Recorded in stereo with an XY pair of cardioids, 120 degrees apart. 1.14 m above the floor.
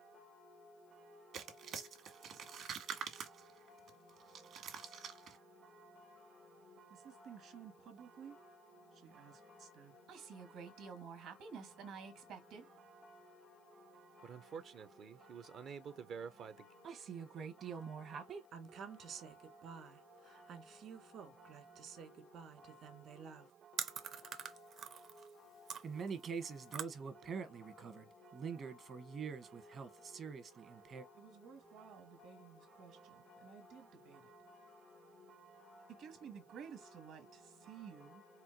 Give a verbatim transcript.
Is this thing shown publicly? She asked instead. I see a great deal more happiness than I expected. But unfortunately, he was unable to verify the... I see a great deal more happy. I'm come to say goodbye, and few folk like to say goodbye to them they love. In many cases, those who apparently recovered lingered for years with health seriously impaired. It was worthwhile debating this question, and I did debate it. It gives me the greatest delight to see you.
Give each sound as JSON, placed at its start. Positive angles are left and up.
{"t": 1.3, "sound": "tearing paper", "azimuth_deg": -60, "distance_m": 1.3}
{"t": 6.9, "sound": "a woman speaking", "azimuth_deg": -60, "distance_m": 1.7}
{"t": 10.1, "sound": "a woman speaking", "azimuth_deg": -70, "distance_m": 1.6}
{"t": 14.2, "sound": "a man speaking", "azimuth_deg": -55, "distance_m": 0.6}
{"t": 16.8, "sound": "a woman speaking", "azimuth_deg": -55, "distance_m": 1.0}
{"t": 18.5, "sound": "a woman speaking", "azimuth_deg": -60, "distance_m": 1.5}
{"t": 23.8, "sound": "chewing", "azimuth_deg": -50, "distance_m": 0.7}
{"t": 25.8, "sound": "a man speaking", "azimuth_deg": -45, "distance_m": 0.9}
{"t": 31.1, "sound": "a woman speaking", "azimuth_deg": -70, "distance_m": 1.6}
{"t": 35.9, "sound": "a woman speaking", "azimuth_deg": -70, "distance_m": 1.7}